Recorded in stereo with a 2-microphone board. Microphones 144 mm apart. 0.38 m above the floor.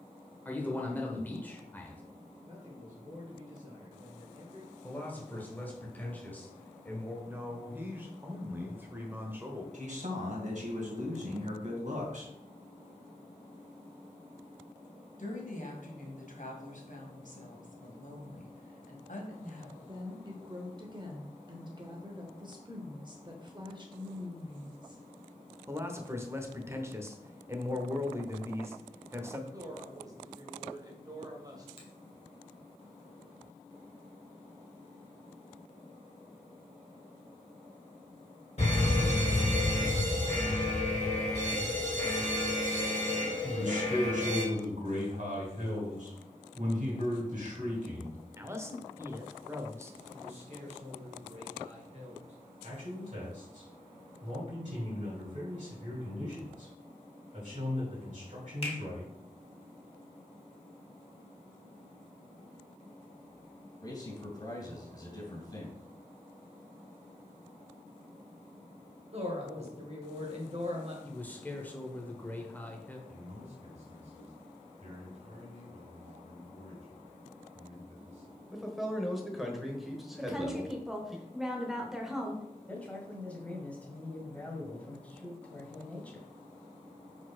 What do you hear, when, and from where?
0.5 s a man speaking: 10° left (ahead or behind), 1.5 m
2.5 s a man speaking: 50° right (ahead or behind), 3 m
4.8 s a man speaking: 10° left (ahead or behind), 2 m
7.2 s a man speaking: 15° right (ahead or behind), 1.0 m
9.7 s a man speaking: 60° right (ahead or behind), 1.9 m
15.2 s a woman speaking: 65° left (ahead or behind), 1.8 m
19.9 s a woman speaking: 35° right (ahead or behind), 0.9 m
25.7 s a man speaking: 20° right (ahead or behind), 0.8 m
29.5 s a woman speaking: 25° right (ahead or behind), 1.7 m
31.8 s a finger snap: 40° left (ahead or behind), 1.5 m
38.6 s a fire alarm: 50° left (ahead or behind), 3 m
43.4 s a man speaking: 65° right (ahead or behind), 2.5 m
48.4 s a man speaking: 20° right (ahead or behind), 0.8 m
50.1 s a man speaking: 50° right (ahead or behind), 2 m
52.6 s a man speaking: 60° right (ahead or behind), 2.5 m
58.6 s a finger snap: 45° left (ahead or behind), 2 m
63.8 s a man speaking: 30° left (ahead or behind), 2.5 m
69.1 s a woman speaking: 50° right (ahead or behind), 2.0 m
71.0 s a man speaking: 10° left (ahead or behind), 1.1 m
73.1 s a man speaking: 50° right (ahead or behind), 2.5 m
78.5 s a man speaking: centre (ahead or behind), 1.4 m
80.2 s a woman speaking: 5° right (ahead or behind), 1.1 m
82.7 s a man speaking: 10° left (ahead or behind), 2 m